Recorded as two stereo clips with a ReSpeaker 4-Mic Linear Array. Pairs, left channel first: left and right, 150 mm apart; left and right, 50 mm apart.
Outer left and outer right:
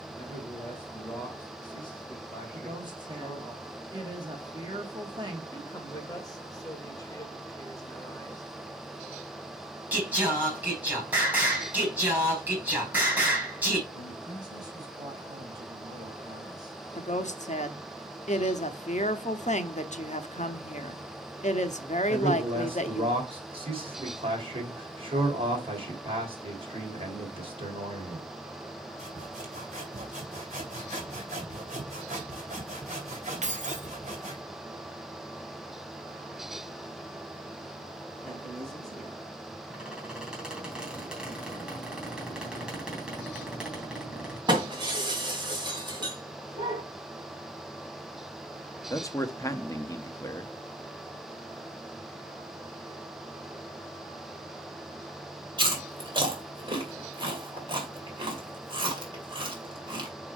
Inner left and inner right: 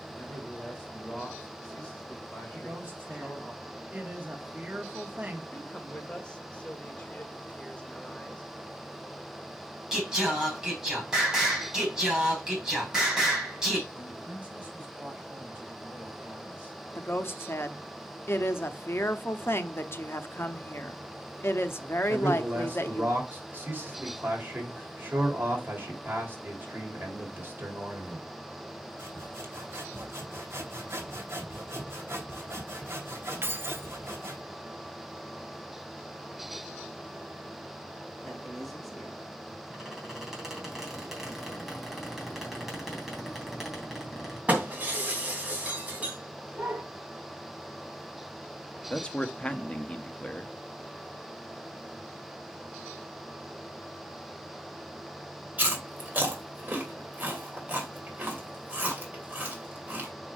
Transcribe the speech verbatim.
It is a fearful thing. Come with us so we see tears in our eyes. Good job, good job. Good job, good job. Good. The ghost said, "It is a fearful thing that you have come here. It is very likely that you..." The rocks ceaselessly clashing, shore off as she passed the extreme end of the sternorium. That's worth patenting, he declared.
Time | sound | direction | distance
0.2 | a man speaking | 15° left (ahead or behind) | 3 m
2.5 | a woman speaking | 30° right (ahead or behind) | 1.3 m
5.5 | a man speaking | 25° left (ahead or behind) | 1.8 m
9.9 | singing | 10° right (ahead or behind) | 4 m
13.9 | a man speaking | 30° right (ahead or behind) | 3.5 m
16.9 | a woman speaking | 50° left (ahead or behind) | 0.8 m
22.1 | a man speaking | 40° right (ahead or behind) | 3 m
29.0 | sawing | 55° right (ahead or behind) | 2.5 m
33.4 | keys jangling | 50° right (ahead or behind) | 0.5 m
38.2 | a man speaking | centre (ahead or behind) | 4.5 m
39.7 | a squeak | 5° right (ahead or behind) | 3 m
44.5 | breaking glass | 30° right (ahead or behind) | 2.5 m
48.9 | a man speaking | 20° left (ahead or behind) | 0.7 m
55.6 | chewing | 35° right (ahead or behind) | 2.5 m